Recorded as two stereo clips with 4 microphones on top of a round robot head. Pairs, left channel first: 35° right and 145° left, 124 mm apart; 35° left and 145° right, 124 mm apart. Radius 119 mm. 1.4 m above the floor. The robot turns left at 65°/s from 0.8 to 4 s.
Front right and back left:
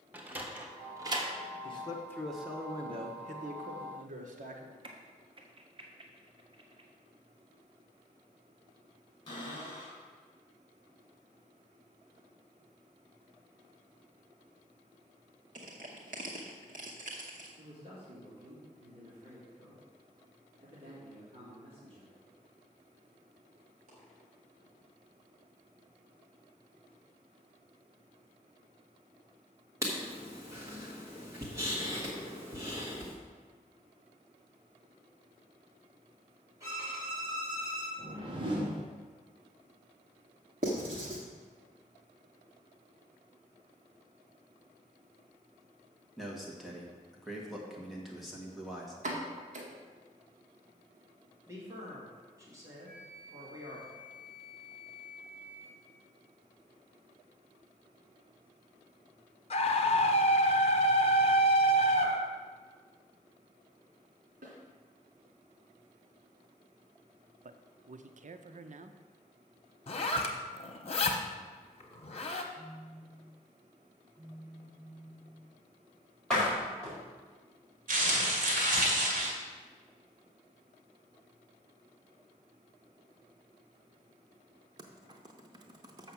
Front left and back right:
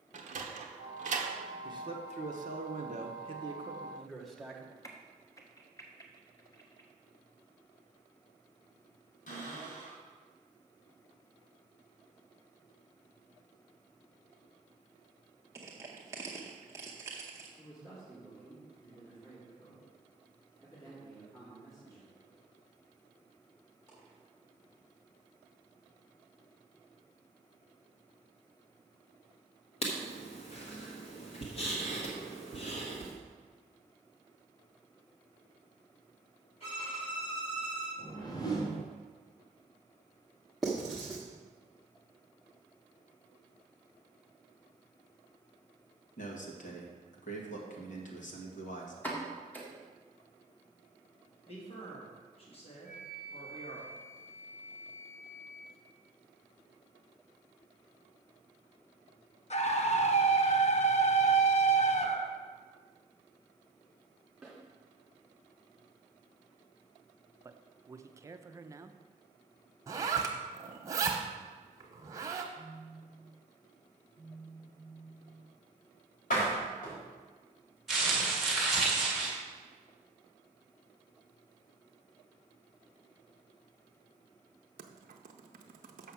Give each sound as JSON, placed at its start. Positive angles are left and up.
{"t": 0.1, "sound": "a sliding door", "azimuth_deg": -140, "distance_m": 1.3}
{"t": 1.6, "sound": "a man speaking", "azimuth_deg": -80, "distance_m": 1.3}
{"t": 4.8, "sound": "a crack", "azimuth_deg": 100, "distance_m": 1.2}
{"t": 9.3, "sound": "a cupboard door", "azimuth_deg": 25, "distance_m": 4.5}
{"t": 15.6, "sound": "crushing", "azimuth_deg": 150, "distance_m": 0.6}
{"t": 17.6, "sound": "a man speaking", "azimuth_deg": 100, "distance_m": 3.0}
{"t": 23.9, "sound": "a dropped coin", "azimuth_deg": 110, "distance_m": 3.0}
{"t": 29.8, "sound": "writing", "azimuth_deg": 75, "distance_m": 1.1}
{"t": 36.6, "sound": "a violin", "azimuth_deg": 80, "distance_m": 4.5}
{"t": 38.0, "sound": "a whoosh", "azimuth_deg": 95, "distance_m": 1.6}
{"t": 40.6, "sound": "writing", "azimuth_deg": 125, "distance_m": 1.0}
{"t": 46.2, "sound": "a man speaking", "azimuth_deg": 55, "distance_m": 1.7}
{"t": 49.0, "sound": "a pop", "azimuth_deg": 115, "distance_m": 1.5}
{"t": 51.5, "sound": "a man speaking", "azimuth_deg": 75, "distance_m": 2.5}
{"t": 52.8, "sound": "a flute", "azimuth_deg": 20, "distance_m": 4.5}
{"t": 59.5, "sound": "a scream", "azimuth_deg": 0, "distance_m": 1.0}
{"t": 64.4, "sound": "a snare drum", "azimuth_deg": 130, "distance_m": 3.0}
{"t": 67.4, "sound": "a man speaking", "azimuth_deg": 150, "distance_m": 0.6}
{"t": 69.9, "sound": "a zipper", "azimuth_deg": -80, "distance_m": 0.8}
{"t": 72.5, "sound": "a phone buzzing", "azimuth_deg": 95, "distance_m": 4.0}
{"t": 76.3, "sound": "a door slam", "azimuth_deg": 50, "distance_m": 4.5}
{"t": 77.9, "sound": "crumpling", "azimuth_deg": 125, "distance_m": 1.8}
{"t": 84.8, "sound": "typing on a keyboard", "azimuth_deg": -160, "distance_m": 0.6}